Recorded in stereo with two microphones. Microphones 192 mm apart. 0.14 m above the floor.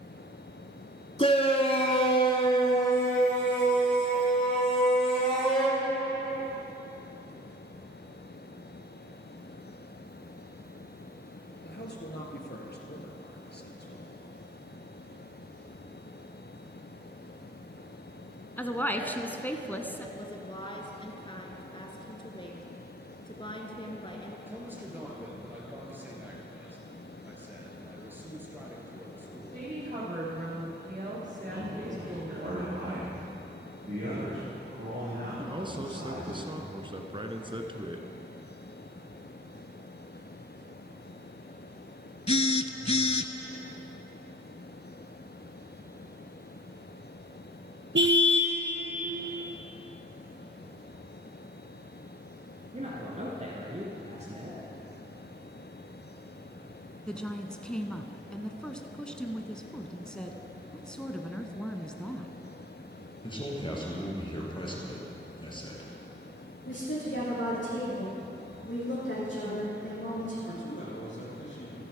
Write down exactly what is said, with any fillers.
As a wife, she was faithless. Was it wise and kind to ask him to wait, to bind him by any... Tell Mister Donovan that I've gone to Saint Agnes, I said, and I will soon stride toward school. Baby covered around the pale, sad-faced boulder. Part of mine. The others were all now. I also slipped the sawhorse upright and said to it, The giants came up, and the first pushed him with his foot and said, "What sort of an earthworm is that?" "This whole castle will be here presently," I said. We stood together by the table. We looked at each other and longed to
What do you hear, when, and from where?
1.2 s a shout: 30° left (ahead or behind), 1.5 m; by 5.7 s centre (ahead or behind), 4.5 m
11.6 s a man speaking: 60° left (ahead or behind), 2 m
18.6 s a woman speaking: 10° left (ahead or behind), 1.1 m
20.1 s a woman speaking: 25° left (ahead or behind), 1.7 m
24.5 s a man speaking: 10° right (ahead or behind), 3 m
29.5 s a woman speaking: 40° right (ahead or behind), 6.5 m
31.5 s a man speaking: 75° right (ahead or behind), 7 m
35.4 s a man speaking: 25° right (ahead or behind), 1.5 m
42.3 s a phone buzzing: 35° left (ahead or behind), 0.6 m
48.0 s a car horn: 75° right (ahead or behind), 2 m
52.7 s a man speaking: 35° right (ahead or behind), 2 m
57.1 s a woman speaking: 5° left (ahead or behind), 1.1 m
63.2 s a man speaking: 25° left (ahead or behind), 3.5 m
66.7 s a woman speaking: 75° left (ahead or behind), 7 m
70.5 s a man speaking: 80° left, 5.5 m